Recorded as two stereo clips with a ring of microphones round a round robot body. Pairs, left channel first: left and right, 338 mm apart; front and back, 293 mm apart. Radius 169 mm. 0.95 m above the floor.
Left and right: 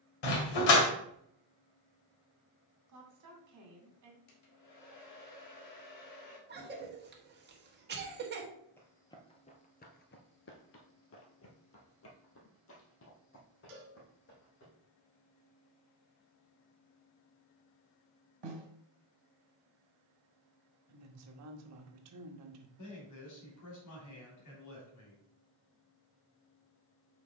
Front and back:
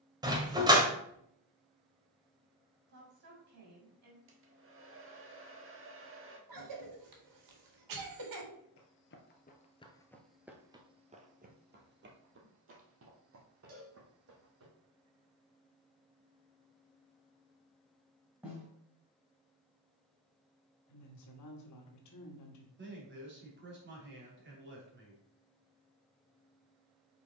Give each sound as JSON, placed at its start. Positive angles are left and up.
{"t": 0.2, "sound": "a dog barking", "azimuth_deg": 105, "distance_m": 1.8}
{"t": 2.9, "sound": "a woman speaking", "azimuth_deg": -130, "distance_m": 2.5}
{"t": 4.3, "sound": "a hair dryer", "azimuth_deg": 130, "distance_m": 1.3}
{"t": 6.5, "sound": "a cough", "azimuth_deg": -150, "distance_m": 1.7}
{"t": 8.8, "sound": "running footsteps", "azimuth_deg": 10, "distance_m": 1.2}
{"t": 13.7, "sound": "a cowbell", "azimuth_deg": -115, "distance_m": 2.0}
{"t": 18.4, "sound": "a snare drum", "azimuth_deg": -95, "distance_m": 1.5}
{"t": 20.9, "sound": "a woman speaking", "azimuth_deg": -45, "distance_m": 1.1}
{"t": 22.8, "sound": "a man speaking", "azimuth_deg": 130, "distance_m": 3.0}